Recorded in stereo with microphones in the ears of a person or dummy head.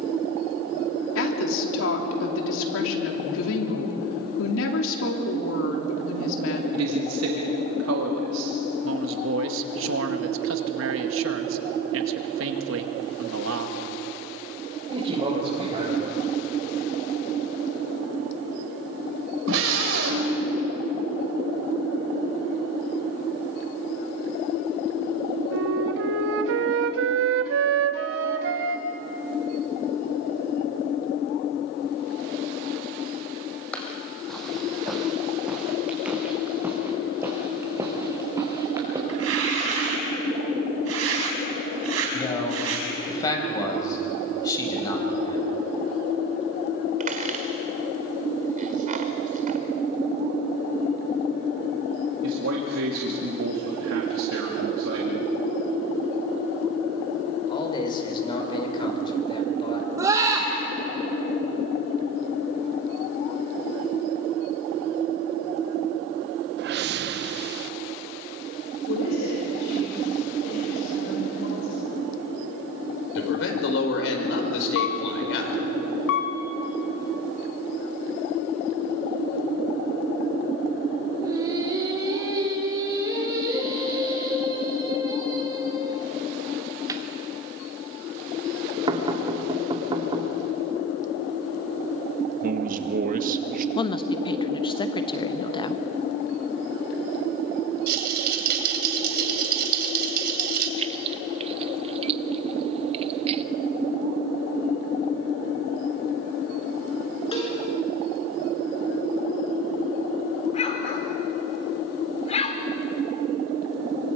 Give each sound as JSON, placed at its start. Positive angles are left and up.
{"t": 1.1, "sound": "a woman speaking", "side_deg": 70, "distance_m": 3.0}
{"t": 6.7, "sound": "a woman speaking", "side_deg": -85, "distance_m": 1.6}
{"t": 8.8, "sound": "a man speaking", "side_deg": -70, "distance_m": 1.7}
{"t": 14.9, "sound": "a man speaking", "side_deg": -25, "distance_m": 5.0}
{"t": 19.5, "sound": "a scream", "side_deg": -70, "distance_m": 4.5}
{"t": 25.5, "sound": "a flute", "side_deg": -65, "distance_m": 1.0}
{"t": 33.7, "sound": "footsteps", "side_deg": 10, "distance_m": 2.5}
{"t": 39.1, "sound": "tearing paper", "side_deg": -80, "distance_m": 3.0}
{"t": 42.1, "sound": "a man speaking", "side_deg": 25, "distance_m": 6.0}
{"t": 47.0, "sound": "a squeak", "side_deg": -40, "distance_m": 1.7}
{"t": 52.2, "sound": "a man speaking", "side_deg": -70, "distance_m": 2.0}
{"t": 57.5, "sound": "a man speaking", "side_deg": 25, "distance_m": 4.0}
{"t": 60.0, "sound": "a scream", "side_deg": -15, "distance_m": 1.6}
{"t": 66.6, "sound": "a whoosh", "side_deg": -55, "distance_m": 0.9}
{"t": 68.9, "sound": "a woman speaking", "side_deg": 75, "distance_m": 5.0}
{"t": 73.2, "sound": "a man speaking", "side_deg": 70, "distance_m": 4.0}
{"t": 74.8, "sound": "a camera shutter", "side_deg": 60, "distance_m": 1.9}
{"t": 81.2, "sound": "singing", "side_deg": -20, "distance_m": 5.0}
{"t": 86.9, "sound": "a cupboard door", "side_deg": -15, "distance_m": 1.4}
{"t": 88.9, "sound": "knocking", "side_deg": -25, "distance_m": 1.8}
{"t": 92.4, "sound": "a man speaking", "side_deg": -45, "distance_m": 1.7}
{"t": 93.8, "sound": "a woman speaking", "side_deg": 20, "distance_m": 0.9}
{"t": 97.9, "sound": "a rattle", "side_deg": -50, "distance_m": 2.5}
{"t": 100.8, "sound": "keys jangling", "side_deg": -30, "distance_m": 0.8}
{"t": 107.3, "sound": "a cowbell", "side_deg": 25, "distance_m": 5.5}
{"t": 110.5, "sound": "an explosion", "side_deg": 30, "distance_m": 1.6}